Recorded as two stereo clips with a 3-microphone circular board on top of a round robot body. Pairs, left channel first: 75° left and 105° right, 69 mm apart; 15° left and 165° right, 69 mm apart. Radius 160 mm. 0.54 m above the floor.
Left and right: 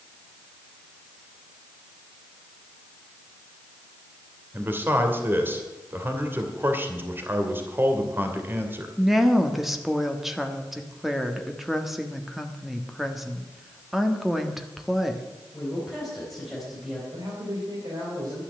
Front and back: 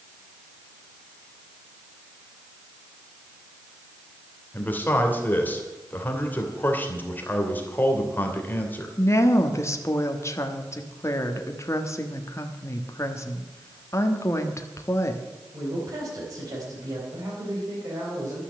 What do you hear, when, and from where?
4.5 s a man speaking: 50° right, 2.5 m
9.0 s a woman speaking: 20° right, 1.5 m
15.5 s a woman speaking: 165° left, 4 m
17.1 s a man speaking: 125° right, 4 m